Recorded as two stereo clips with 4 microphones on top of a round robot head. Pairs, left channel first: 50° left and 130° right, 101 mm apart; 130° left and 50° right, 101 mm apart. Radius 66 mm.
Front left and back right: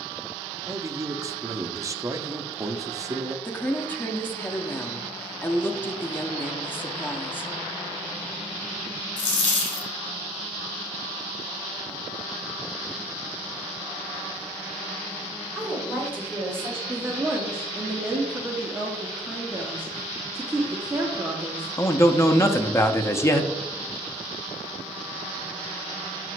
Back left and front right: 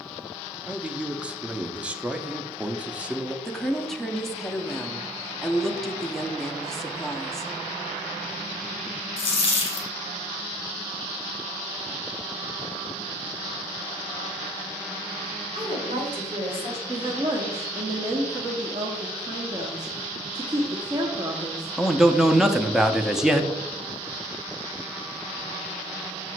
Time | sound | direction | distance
0.7 | a man speaking | 115° right | 0.7 m
3.5 | a woman speaking | 50° left | 0.8 m
9.2 | a dropped coin | 90° left | 1.8 m
15.6 | a woman speaking | 30° right | 2.5 m
16.9 | a woman speaking | 70° right | 1.0 m
21.8 | a man speaking | 30° left | 0.6 m